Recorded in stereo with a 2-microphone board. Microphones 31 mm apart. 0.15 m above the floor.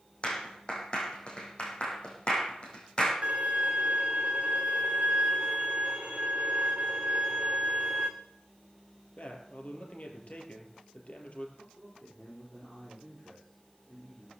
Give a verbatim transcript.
Fair, although nothing had been taken, the damage was... Then with an eye of interest.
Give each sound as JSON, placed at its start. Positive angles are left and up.
{"t": 0.2, "sound": "a clap", "side_deg": 35, "distance_m": 5.5}
{"t": 3.2, "sound": "a violin", "side_deg": -40, "distance_m": 2.0}
{"t": 9.2, "sound": "a man speaking", "side_deg": 50, "distance_m": 4.0}
{"t": 11.6, "sound": "a man speaking", "side_deg": 0, "distance_m": 6.0}